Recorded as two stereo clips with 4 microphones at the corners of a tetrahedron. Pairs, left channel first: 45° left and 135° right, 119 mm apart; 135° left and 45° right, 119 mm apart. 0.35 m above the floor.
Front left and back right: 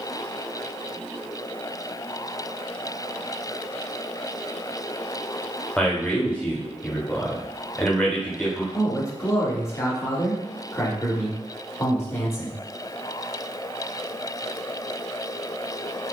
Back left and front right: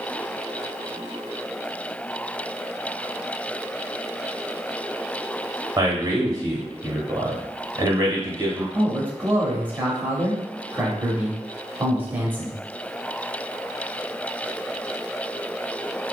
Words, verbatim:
I agree with you, he replied, and am ready to give him... Oh, that's glorious, Godfather, cried Bertie, almost dancing.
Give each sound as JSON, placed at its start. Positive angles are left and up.
{"t": 5.8, "sound": "a man speaking", "azimuth_deg": -25, "distance_m": 1.0}
{"t": 8.7, "sound": "a man speaking", "azimuth_deg": 5, "distance_m": 0.9}